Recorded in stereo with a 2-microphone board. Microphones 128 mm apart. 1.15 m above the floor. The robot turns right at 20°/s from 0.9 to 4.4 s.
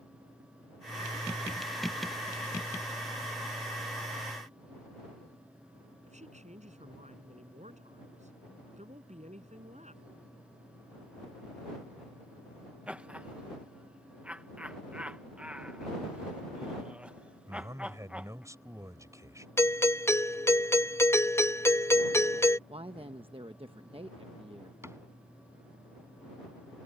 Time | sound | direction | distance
6.1 | a woman speaking | 65° right (ahead or behind) | ?
12.9 | laughter | 10° right (ahead or behind) | ?
17.5 | a man speaking | 25° right (ahead or behind) | ?
19.6 | a doorbell | 20° left (ahead or behind) | ?
22.7 | a woman speaking | 45° right (ahead or behind) | ?
24.8 | a cupboard door | 20° right (ahead or behind) | ?